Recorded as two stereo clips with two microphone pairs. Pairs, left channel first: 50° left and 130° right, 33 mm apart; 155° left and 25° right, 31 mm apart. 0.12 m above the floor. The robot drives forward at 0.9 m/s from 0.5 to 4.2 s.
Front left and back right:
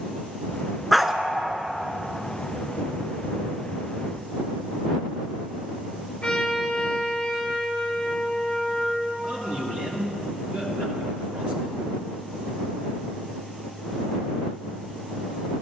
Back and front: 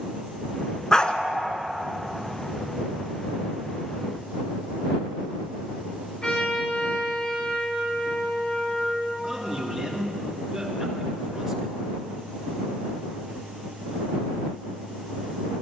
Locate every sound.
0.9 s a dog barking: 140° left, 0.6 m; by 1.1 s 160° left, 0.7 m
6.2 s a trumpet: 105° left, 3 m
9.2 s a man speaking: 115° right, 2 m